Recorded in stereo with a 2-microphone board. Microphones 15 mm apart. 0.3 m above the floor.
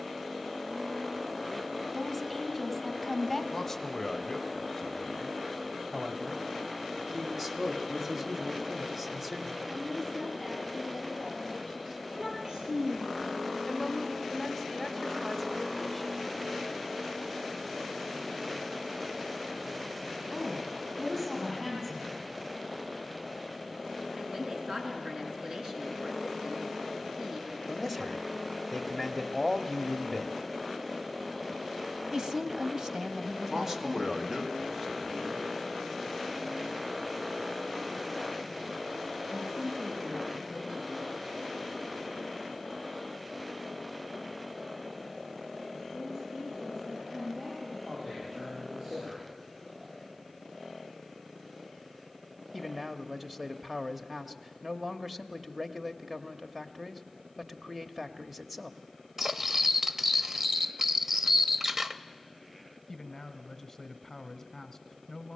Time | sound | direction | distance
1.9 | a woman speaking | 5° left (ahead or behind) | 2 m
3.5 | a man speaking | 25° left (ahead or behind) | 1.2 m
5.9 | a man speaking | 20° right (ahead or behind) | 1.7 m
9.7 | a woman speaking | 30° right (ahead or behind) | 6.5 m
12.1 | a child speaking | 70° right (ahead or behind) | 5 m
13.7 | a woman speaking | centre (ahead or behind) | 1.1 m
20.3 | a woman speaking | 5° right (ahead or behind) | 8 m
24.2 | a woman speaking | 50° right (ahead or behind) | 4.5 m
27.7 | a man speaking | 15° right (ahead or behind) | 1.3 m
32.1 | a woman speaking | 50° right (ahead or behind) | 1.3 m
33.5 | a man speaking | 45° right (ahead or behind) | 2.5 m
39.3 | a woman speaking | 60° right (ahead or behind) | 5 m
45.9 | a woman speaking | 50° right (ahead or behind) | 8 m
47.9 | a man speaking | 55° right (ahead or behind) | 8 m
52.5 | a man speaking | 20° right (ahead or behind) | 0.9 m
59.2 | cutlery clinking | 30° right (ahead or behind) | 0.7 m
62.9 | a man speaking | 25° left (ahead or behind) | 1.2 m